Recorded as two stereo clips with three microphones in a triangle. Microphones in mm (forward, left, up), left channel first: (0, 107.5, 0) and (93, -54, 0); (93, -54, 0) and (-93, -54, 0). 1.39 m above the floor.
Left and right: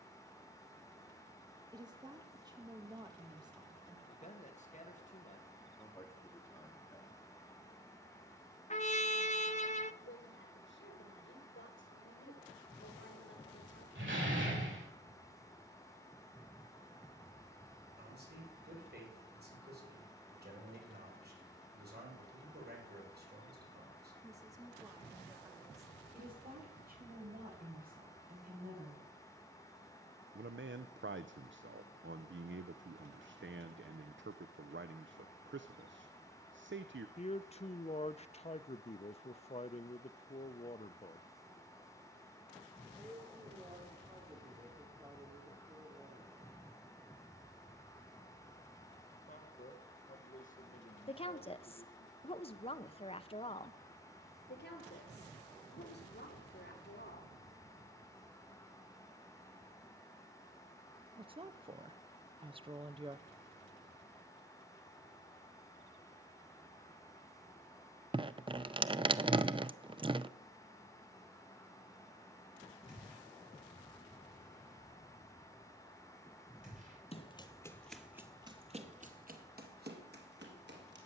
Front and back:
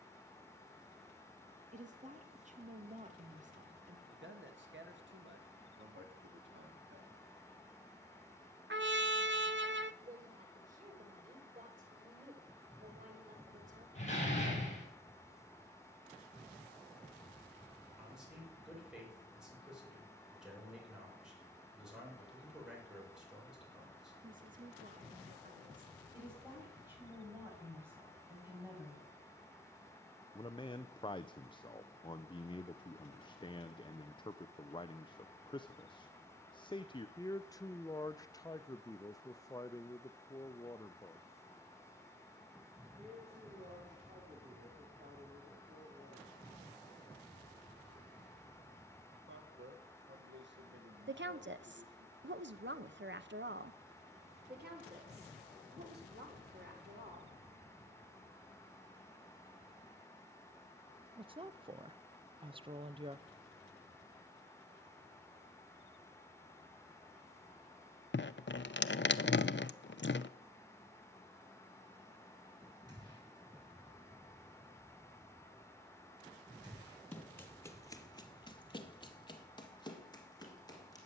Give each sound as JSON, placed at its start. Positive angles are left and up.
{"t": 1.7, "sound": "a woman speaking", "azimuth_deg": -130, "distance_m": 2.0}
{"t": 4.1, "sound": "a man speaking", "azimuth_deg": 170, "distance_m": 2.5}
{"t": 5.8, "sound": "a man speaking", "azimuth_deg": -165, "distance_m": 3.5}
{"t": 8.7, "sound": "a trumpet", "azimuth_deg": 170, "distance_m": 0.7}
{"t": 10.0, "sound": "a woman speaking", "azimuth_deg": 135, "distance_m": 4.5}
{"t": 13.9, "sound": "a door slam", "azimuth_deg": -55, "distance_m": 6.5}
{"t": 18.0, "sound": "a man speaking", "azimuth_deg": -95, "distance_m": 7.0}
{"t": 24.2, "sound": "a woman speaking", "azimuth_deg": -135, "distance_m": 2.5}
{"t": 26.1, "sound": "a woman speaking", "azimuth_deg": -100, "distance_m": 7.5}
{"t": 30.4, "sound": "a man speaking", "azimuth_deg": -65, "distance_m": 0.6}
{"t": 37.2, "sound": "a man speaking", "azimuth_deg": 65, "distance_m": 0.5}
{"t": 43.0, "sound": "a man speaking", "azimuth_deg": -120, "distance_m": 3.5}
{"t": 49.3, "sound": "a man speaking", "azimuth_deg": 165, "distance_m": 1.9}
{"t": 51.1, "sound": "a woman speaking", "azimuth_deg": 175, "distance_m": 0.9}
{"t": 54.5, "sound": "a woman speaking", "azimuth_deg": 150, "distance_m": 4.5}
{"t": 61.2, "sound": "a woman speaking", "azimuth_deg": -115, "distance_m": 0.5}
{"t": 68.1, "sound": "dripping", "azimuth_deg": 5, "distance_m": 0.5}
{"t": 72.9, "sound": "a gunshot", "azimuth_deg": -110, "distance_m": 8.0}
{"t": 77.1, "sound": "running footsteps", "azimuth_deg": 80, "distance_m": 1.8}